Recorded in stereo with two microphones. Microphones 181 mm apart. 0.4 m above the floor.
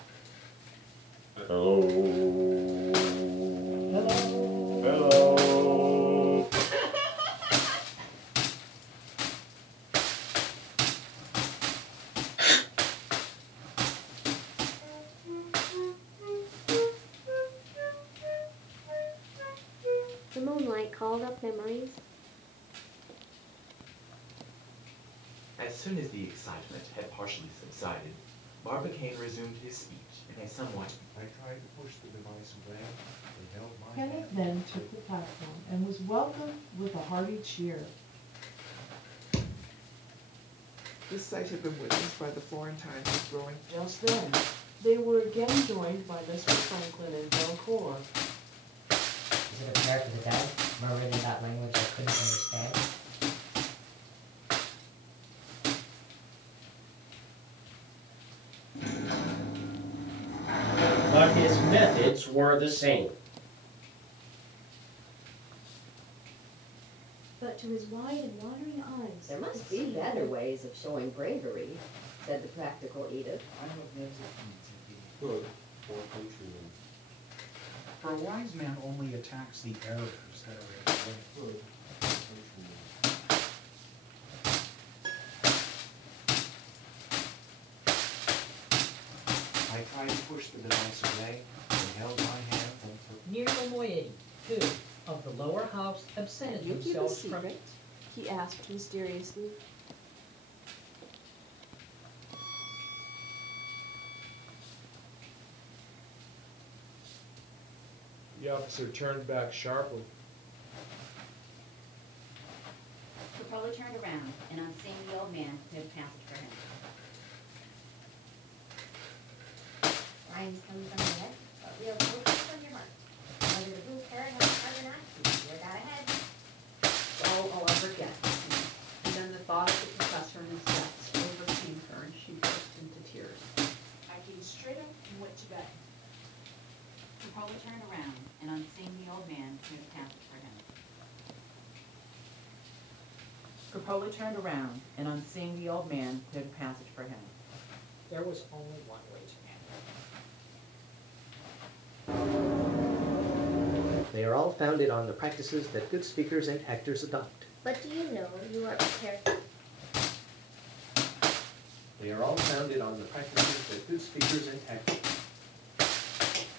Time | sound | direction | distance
1.4 | singing | 35° right (ahead or behind) | 0.9 m
6.5 | laughter | 10° right (ahead or behind) | 1.4 m
8.0 | a gunshot | 35° right (ahead or behind) | 3 m
12.4 | a gasp | 60° left (ahead or behind) | 0.9 m
14.8 | a flute | 45° right (ahead or behind) | 2.5 m
20.4 | a woman speaking | 10° right (ahead or behind) | 0.8 m
25.6 | a man speaking | 20° left (ahead or behind) | 1.4 m
31.1 | a man speaking | 35° left (ahead or behind) | 2 m
34.0 | a woman speaking | 35° left (ahead or behind) | 3 m
39.3 | a thud | 50° left (ahead or behind) | 1.1 m
41.1 | a woman speaking | 10° left (ahead or behind) | 0.8 m
43.7 | a woman speaking | 25° right (ahead or behind) | 1.4 m
49.5 | a man speaking | 30° right (ahead or behind) | 3 m
52.1 | a doorbell | 15° right (ahead or behind) | 1.2 m
58.8 | a sliding door | 70° left (ahead or behind) | 0.5 m
61.1 | a man speaking | 65° right (ahead or behind) | 2 m
67.4 | a woman speaking | 40° right (ahead or behind) | 1.4 m
69.3 | a woman speaking | 15° right (ahead or behind) | 1.5 m
73.5 | a man speaking | 25° left (ahead or behind) | 2.5 m
75.2 | a man speaking | 20° right (ahead or behind) | 1.4 m
78.0 | a man speaking | 5° right (ahead or behind) | 2.5 m
81.3 | a man speaking | 35° right (ahead or behind) | 2.5 m
85.0 | a piano | 25° right (ahead or behind) | 0.5 m
89.7 | a man speaking | 25° left (ahead or behind) | 2.5 m
93.2 | a man speaking | centre (ahead or behind) | 1.3 m
96.4 | a woman speaking | 15° right (ahead or behind) | 0.8 m
102.3 | a violin | 20° right (ahead or behind) | 3 m
108.3 | a woman speaking | 40° right (ahead or behind) | 1.0 m
113.4 | a woman speaking | 40° left (ahead or behind) | 1.9 m
120.3 | a woman speaking | 20° right (ahead or behind) | 2.5 m
127.2 | a woman speaking | 35° left (ahead or behind) | 1.7 m
134.1 | a woman speaking | 45° right (ahead or behind) | 2.5 m
137.2 | a woman speaking | 25° left (ahead or behind) | 3 m
143.7 | a woman speaking | 10° right (ahead or behind) | 1.6 m
148.1 | a man speaking | 25° left (ahead or behind) | 1.1 m
152.1 | running footsteps | 5° left (ahead or behind) | 1.8 m
154.1 | a man speaking | 20° right (ahead or behind) | 0.8 m
157.6 | a woman speaking | 5° left (ahead or behind) | 0.9 m
159.3 | tapping | 35° right (ahead or behind) | 1.0 m
162.0 | a man speaking | 35° right (ahead or behind) | 2.5 m
164.9 | chopping | 65° right (ahead or behind) | 1.3 m